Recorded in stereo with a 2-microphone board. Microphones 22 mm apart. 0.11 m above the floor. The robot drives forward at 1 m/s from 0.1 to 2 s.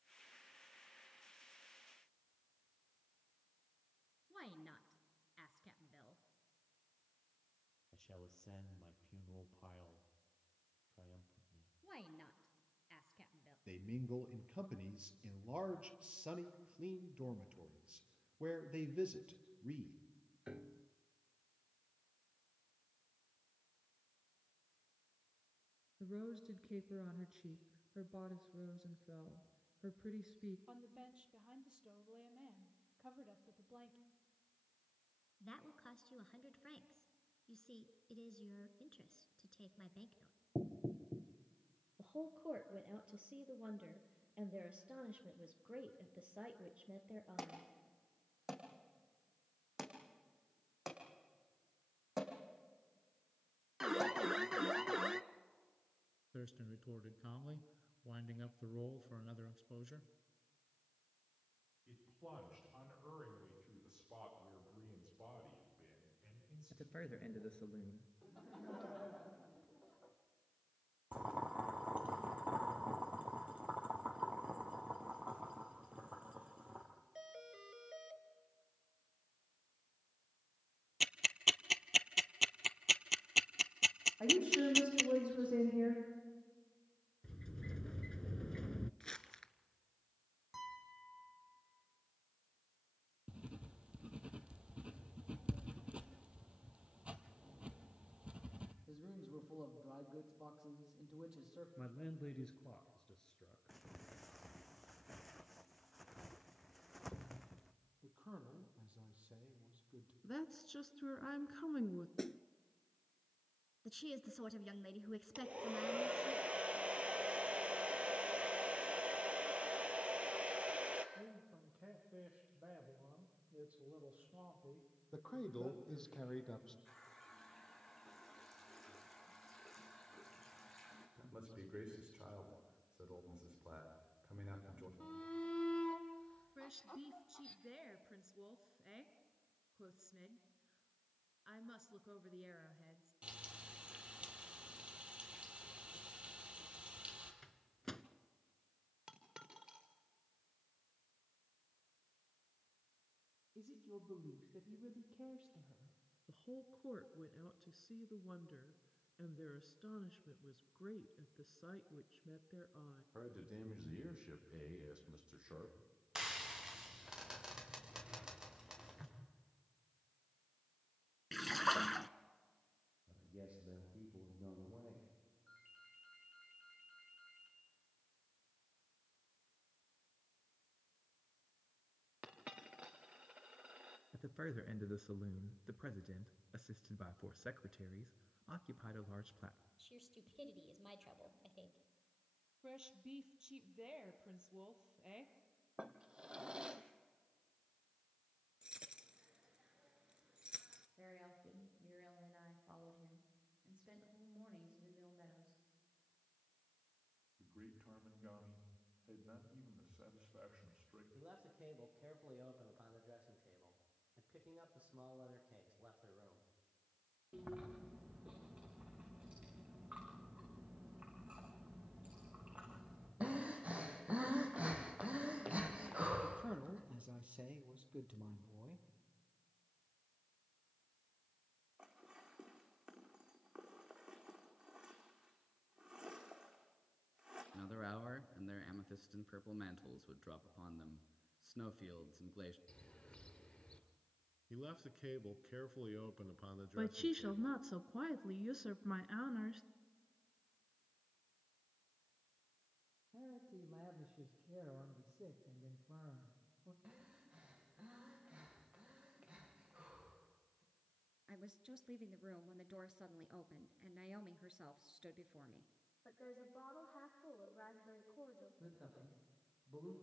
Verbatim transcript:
Why not? Asked Cap'n Bill. I shall ascend my funeral pile triumphantly. Why not? Asked Cap'n Bill. They mingle in companies in large, sunny, clean dormitories, where they visit, read. The rose did caper on her cheek, her bodice rose and fell, her pretty speech. On the bench behind the stove lay a man, covered up with a blanket. That will cost you a hundred francs. You see, it is your interest to take my banknote. The whole court went out to see the wonder, and their astonishment was great at the sight which met their eye. Thurston retorted calmly, winding up the roll for another exposure. It plunged unerringly through the spot where Brien's body had been, and instantly... At the further end of the saloon. Are you sure Mister Woods was in here? His rooms were full of dry goods boxes, into which his servant... My landlady's clock has just struck. The colonel, as I say, was good to... That's just where I'm coming with... That she is the sort of young lady who expects a man... We're from Catfish, Babylon. It's a little swampy. The cradle is carried up... That must be Grace's child, said old Missus Platt, coming out from joy. Fresh beef cheap there, Prince Wolf, eh? Quoth Smid. I must look over the arrowheads. Is it your belief that he really cares for her? The whole court went out to see the wonder, and their astonishment was great at the sight which met their eye. Tried to damage the airship, eh? Asked Mister Sharp. I guess them people have gone away. At the further end of the saloon, the president, assisted by four secretaries, occupied a large platform. Sheer stupidity is my trouble, I think. Fresh beef cheap there, Prince Wolf, eh? Very often, Muriel and I followed him, and spent whole mornings in the mill meadows. The great Tarmangani had not even the satisfaction of striking. He left the cable carefully open upon the dressing table, and picking up the small leather case, left the room. The colonel, as I say, was good to my boy. Another hour, and their amethyst and purple mantles would drop upon them, snowfields and glaciers. He left the cable carefully open upon the dressing. But she shall not so quietly usurp my honors. Charity lavishes care on the sick and infirm. I was just leaving the room when the door suddenly opened, and Naomi herself stood before me. But there's a bottle half full of raspberry cordial. With nothing. Balloon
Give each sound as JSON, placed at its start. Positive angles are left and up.
{"t": 4.3, "sound": "a woman speaking", "side_deg": 0, "distance_m": 1.9}
{"t": 7.9, "sound": "a man speaking", "side_deg": 20, "distance_m": 2.5}
{"t": 11.8, "sound": "a woman speaking", "side_deg": 10, "distance_m": 2.0}
{"t": 13.7, "sound": "a man speaking", "side_deg": -55, "distance_m": 2.5}
{"t": 20.5, "sound": "a piano", "side_deg": -45, "distance_m": 0.8}
{"t": 26.0, "sound": "a woman speaking", "side_deg": -20, "distance_m": 1.4}
{"t": 30.7, "sound": "a woman speaking", "side_deg": -45, "distance_m": 2.5}
{"t": 35.4, "sound": "a woman speaking", "side_deg": 25, "distance_m": 1.8}
{"t": 40.5, "sound": "knocking", "side_deg": -45, "distance_m": 1.6}
{"t": 42.0, "sound": "a woman speaking", "side_deg": -60, "distance_m": 3.0}
{"t": 47.4, "sound": "an alarm", "side_deg": -15, "distance_m": 4.0}
{"t": 53.8, "sound": "an alarm", "side_deg": -25, "distance_m": 0.8}
{"t": 56.3, "sound": "a man speaking", "side_deg": -15, "distance_m": 1.3}
{"t": 61.9, "sound": "a man speaking", "side_deg": -30, "distance_m": 9.5}
{"t": 66.7, "sound": "a man speaking", "side_deg": 45, "distance_m": 1.9}
{"t": 68.2, "sound": "laughter", "side_deg": 0, "distance_m": 4.0}
{"t": 71.1, "sound": "boiling", "side_deg": -65, "distance_m": 3.5}
{"t": 77.2, "sound": "a doorbell", "side_deg": -35, "distance_m": 1.8}
{"t": 81.0, "sound": "ticking", "side_deg": -5, "distance_m": 0.7}
{"t": 84.2, "sound": "a woman speaking", "side_deg": -65, "distance_m": 7.0}
{"t": 87.2, "sound": "a sliding door", "side_deg": 25, "distance_m": 0.5}
{"t": 89.0, "sound": "crumpling", "side_deg": 25, "distance_m": 1.1}
{"t": 90.5, "sound": "a piano", "side_deg": -10, "distance_m": 5.0}
{"t": 93.3, "sound": "writing", "side_deg": -55, "distance_m": 1.5}
{"t": 98.9, "sound": "a man speaking", "side_deg": -40, "distance_m": 4.0}
{"t": 101.8, "sound": "a man speaking", "side_deg": 25, "distance_m": 1.8}
{"t": 103.7, "sound": "crumpling", "side_deg": 0, "distance_m": 1.3}
{"t": 108.0, "sound": "a man speaking", "side_deg": -65, "distance_m": 3.5}
{"t": 110.2, "sound": "a woman speaking", "side_deg": 10, "distance_m": 1.1}
{"t": 112.2, "sound": "a snare drum", "side_deg": 15, "distance_m": 0.5}
{"t": 113.8, "sound": "a woman speaking", "side_deg": 5, "distance_m": 1.4}
{"t": 115.3, "sound": "a hair dryer", "side_deg": -60, "distance_m": 2.0}
{"t": 121.2, "sound": "a man speaking", "side_deg": -75, "distance_m": 5.0}
{"t": 125.1, "sound": "a man speaking", "side_deg": 25, "distance_m": 4.0}
{"t": 126.8, "sound": "a running tap", "side_deg": 5, "distance_m": 5.5}
{"t": 131.2, "sound": "a man speaking", "side_deg": -45, "distance_m": 8.0}
{"t": 135.0, "sound": "a shout", "side_deg": 50, "distance_m": 3.5}
{"t": 136.6, "sound": "a woman speaking", "side_deg": -25, "distance_m": 1.7}
{"t": 143.2, "sound": "frying", "side_deg": -50, "distance_m": 3.5}
{"t": 147.4, "sound": "a microwave", "side_deg": 10, "distance_m": 0.9}
{"t": 149.1, "sound": "a dropped coin", "side_deg": -40, "distance_m": 5.0}
{"t": 153.6, "sound": "a woman speaking", "side_deg": -60, "distance_m": 3.5}
{"t": 156.3, "sound": "a woman speaking", "side_deg": 10, "distance_m": 1.1}
{"t": 163.1, "sound": "a man speaking", "side_deg": -40, "distance_m": 4.5}
{"t": 166.2, "sound": "frying", "side_deg": -20, "distance_m": 5.5}
{"t": 171.3, "sound": "a splash", "side_deg": 0, "distance_m": 0.7}
{"t": 173.1, "sound": "a man speaking", "side_deg": -65, "distance_m": 5.5}
{"t": 175.5, "sound": "a ringtone", "side_deg": -10, "distance_m": 4.5}
{"t": 182.2, "sound": "a dropped coin", "side_deg": -70, "distance_m": 3.0}
{"t": 184.1, "sound": "a man speaking", "side_deg": -25, "distance_m": 1.3}
{"t": 189.8, "sound": "a woman speaking", "side_deg": -10, "distance_m": 2.5}
{"t": 192.6, "sound": "a woman speaking", "side_deg": -30, "distance_m": 3.0}
{"t": 195.8, "sound": "a drawer", "side_deg": -45, "distance_m": 1.7}
{"t": 198.6, "sound": "keys jangling", "side_deg": -40, "distance_m": 1.3}
{"t": 201.0, "sound": "a woman speaking", "side_deg": -45, "distance_m": 8.0}
{"t": 207.4, "sound": "a man speaking", "side_deg": -50, "distance_m": 6.5}
{"t": 211.1, "sound": "a man speaking", "side_deg": -75, "distance_m": 5.5}
{"t": 217.3, "sound": "chewing", "side_deg": -60, "distance_m": 8.5}
{"t": 223.2, "sound": "breathing", "side_deg": -70, "distance_m": 4.5}
{"t": 226.2, "sound": "a man speaking", "side_deg": -65, "distance_m": 3.0}
{"t": 231.8, "sound": "dishes clattering", "side_deg": -40, "distance_m": 5.0}
{"t": 237.5, "sound": "a man speaking", "side_deg": -10, "distance_m": 1.2}
{"t": 242.7, "sound": "a bird", "side_deg": 40, "distance_m": 2.0}
{"t": 244.5, "sound": "a man speaking", "side_deg": -20, "distance_m": 1.1}
{"t": 246.8, "sound": "a woman speaking", "side_deg": -20, "distance_m": 1.2}
{"t": 253.1, "sound": "a man speaking", "side_deg": -60, "distance_m": 3.5}
{"t": 256.8, "sound": "breathing", "side_deg": -70, "distance_m": 10.0}
{"t": 261.3, "sound": "a woman speaking", "side_deg": -35, "distance_m": 1.3}
{"t": 266.1, "sound": "a woman speaking", "side_deg": 50, "distance_m": 6.5}
{"t": 268.6, "sound": "a man speaking", "side_deg": -20, "distance_m": 6.5}